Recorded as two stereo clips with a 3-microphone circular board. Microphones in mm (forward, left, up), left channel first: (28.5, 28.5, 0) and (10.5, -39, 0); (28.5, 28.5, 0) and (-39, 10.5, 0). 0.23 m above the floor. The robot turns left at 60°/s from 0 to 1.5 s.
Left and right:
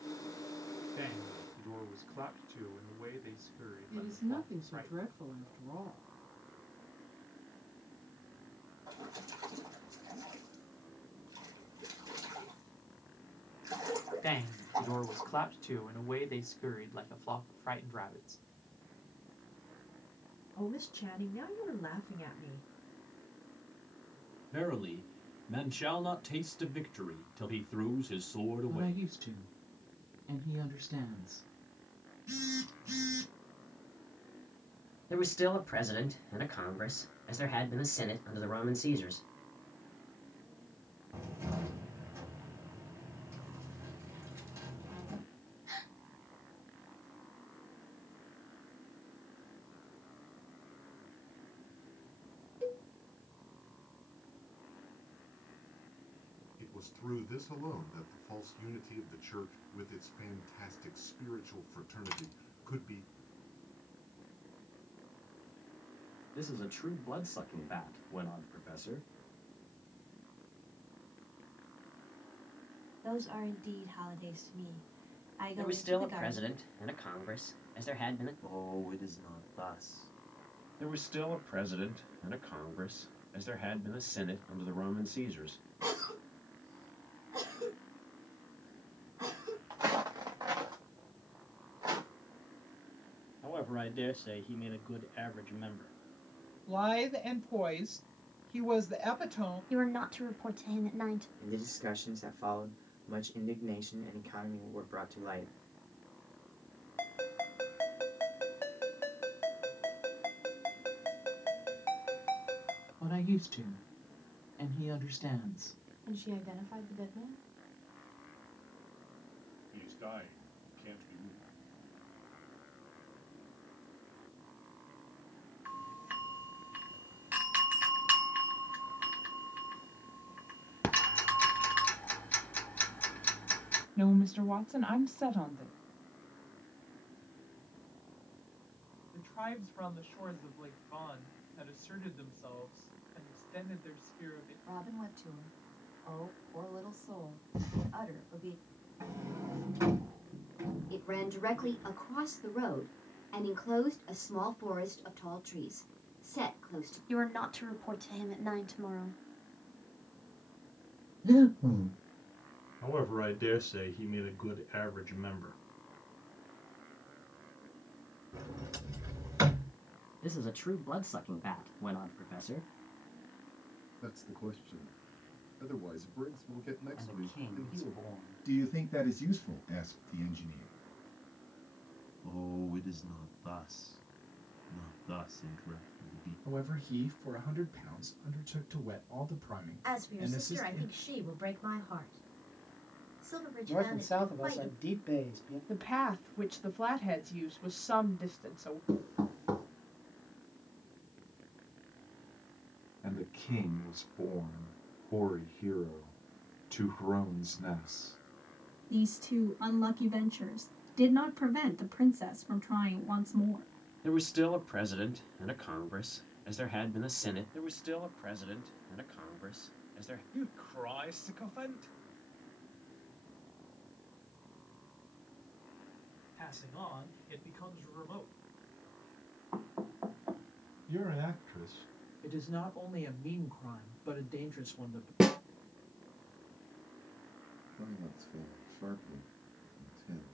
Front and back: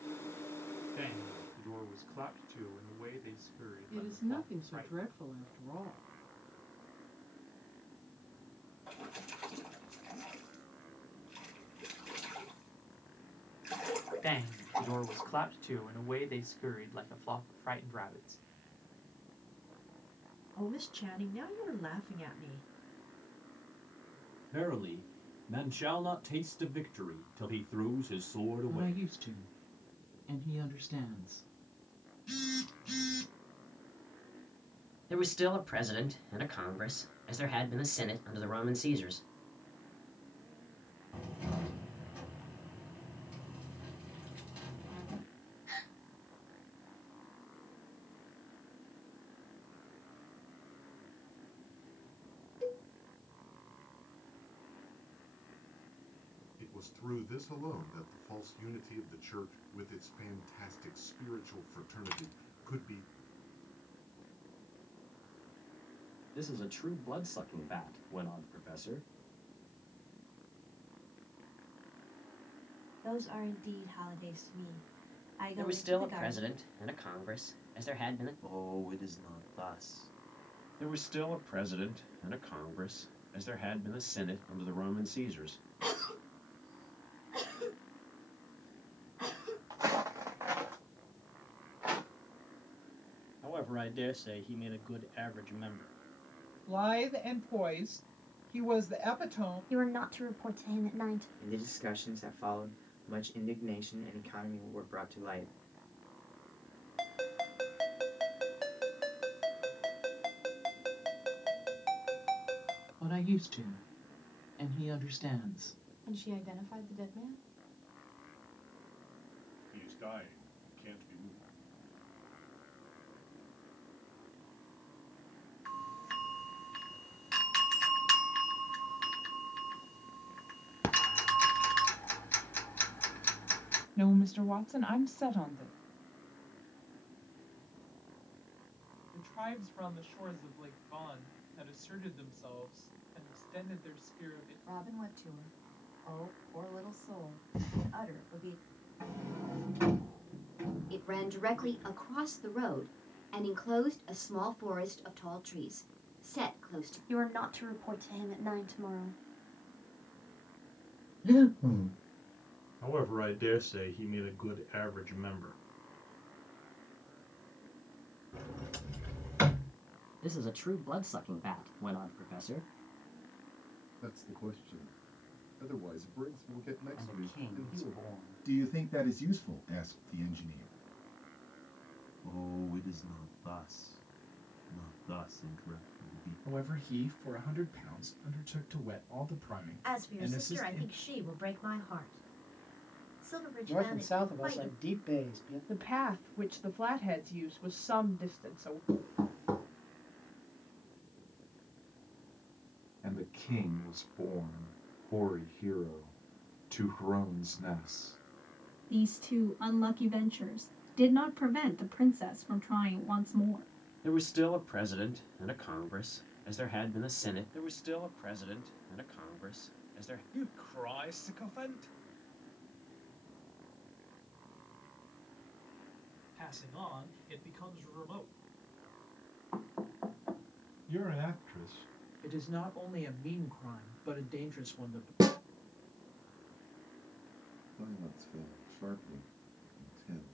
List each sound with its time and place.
1.0 s a man speaking: 95° right, 2 m; by 4.9 s 125° right, 2 m
3.9 s a woman speaking: 105° right, 2 m
8.9 s a splash: 90° right, 2.5 m
14.2 s a man speaking: 65° left, 1.5 m
20.6 s a woman speaking: 105° left, 2 m
24.5 s a man speaking: 165° left, 1.1 m
28.7 s a woman speaking: 115° right, 2 m
32.3 s a phone buzzing: 75° right, 1.7 m
35.1 s a man speaking: 110° left, 1.9 m
41.1 s a cupboard door: 100° right, 1.9 m
45.7 s a gasp: 120° right, 3 m
52.6 s a cowbell: 75° right, 1.6 m
56.6 s a man speaking: 60° left, 1.9 m
62.0 s a dropped coin: 60° left, 0.6 m
66.3 s a man speaking: 80° left, 1.8 m
73.0 s a woman speaking: 130° right, 1.8 m
75.6 s a man speaking: 130° left, 1.1 m
78.4 s a man speaking: 95° left, 1.3 m
80.8 s a man speaking: 100° right, 1.0 m
85.8 s a cough: 95° right, 2 m
89.7 s footsteps: 135° right, 0.9 m; by 92.1 s 95° right, 2 m
93.4 s a man speaking: 110° left, 1.1 m
96.7 s a woman speaking: 165° right, 1.3 m
99.7 s a woman speaking: 150° right, 1.0 m
101.4 s a man speaking: 110° right, 2.5 m
107.0 s a ringtone: 105° left, 0.6 m
113.0 s a woman speaking: 80° left, 1.6 m
116.1 s a woman speaking: 90° right, 1.6 m
119.7 s a man speaking: 120° right, 2.5 m
125.7 s a doorbell: 70° right, 2.5 m
130.8 s ticking: 40° left, 0.7 m
134.0 s a woman speaking: 70° right, 1.0 m
139.1 s a woman speaking: 95° left, 1.7 m
144.7 s a woman speaking: 125° right, 1.7 m
147.5 s a thud: 75° right, 1.5 m
149.0 s a sliding door: 120° right, 2.5 m
150.9 s a woman speaking: 105° left, 1.9 m
157.1 s a woman speaking: 155° left, 1.2 m
161.2 s breathing: 95° right, 2 m
162.8 s a man speaking: 60° left, 2.0 m
168.3 s a sliding door: 120° right, 3 m
170.2 s a man speaking: 130° left, 1.6 m
174.0 s a man speaking: 155° left, 1.1 m
177.0 s a man speaking: 60° left, 1.3 m
178.4 s a man speaking: 55° left, 2.5 m
182.2 s a man speaking: straight ahead, 1.5 m
186.4 s a man speaking: 115° right, 3 m
189.8 s a woman speaking: 115° right, 3 m
193.7 s a man speaking: 70° left, 1.1 m
195.7 s a woman speaking: 170° left, 1.0 m
198.9 s knocking: 125° right, 2.5 m
203.0 s a man speaking: 65° left, 1.4 m
208.9 s a woman speaking: 110° right, 1.6 m
214.0 s a man speaking: 35° right, 1.1 m
217.5 s a man speaking: 50° right, 1.0 m
220.3 s a man speaking: 65° right, 1.0 m
226.3 s a man speaking: 105° left, 2.5 m
229.5 s knocking: 85° right, 1.0 m
230.9 s a man speaking: 115° right, 3 m
232.2 s a woman speaking: 95° left, 1.4 m
235.2 s a snare drum: 175° left, 0.8 m
237.8 s a man speaking: 125° right, 2.5 m